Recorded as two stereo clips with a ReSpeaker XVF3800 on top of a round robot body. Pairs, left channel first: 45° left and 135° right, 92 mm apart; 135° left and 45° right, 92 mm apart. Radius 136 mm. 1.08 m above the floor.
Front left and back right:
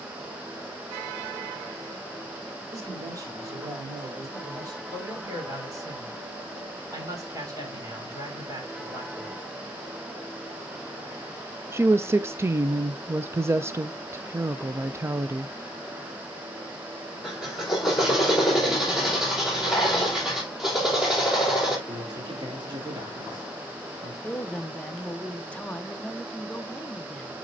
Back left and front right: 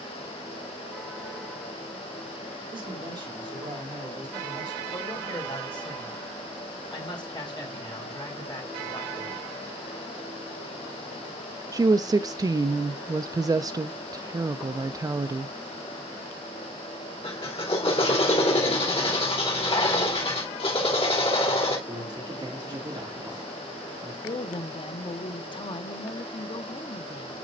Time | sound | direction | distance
2.7 | a man speaking | 80° right | 4 m
4.9 | a man speaking | 170° left | 4 m
11.7 | a woman speaking | 80° right | 0.5 m
17.2 | a drill | 140° left | 3 m
21.9 | a man speaking | 90° right | 2.5 m
24.2 | a woman speaking | 120° left | 0.8 m